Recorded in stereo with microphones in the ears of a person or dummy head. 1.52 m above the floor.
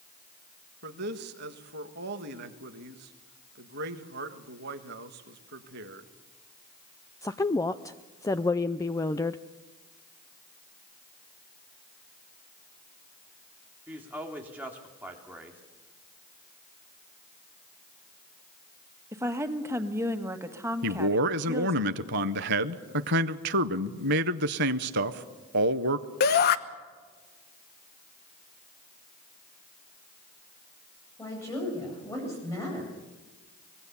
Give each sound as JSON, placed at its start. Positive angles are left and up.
{"t": 0.8, "sound": "a man speaking", "side_deg": -55, "distance_m": 1.6}
{"t": 7.2, "sound": "a woman speaking", "side_deg": 20, "distance_m": 0.5}
{"t": 13.9, "sound": "a woman speaking", "side_deg": -10, "distance_m": 3.0}
{"t": 19.1, "sound": "a woman speaking", "side_deg": -15, "distance_m": 1.7}
{"t": 20.8, "sound": "a man speaking", "side_deg": -60, "distance_m": 0.6}
{"t": 26.2, "sound": "a shout", "side_deg": 50, "distance_m": 1.1}
{"t": 31.2, "sound": "a woman speaking", "side_deg": 15, "distance_m": 8.5}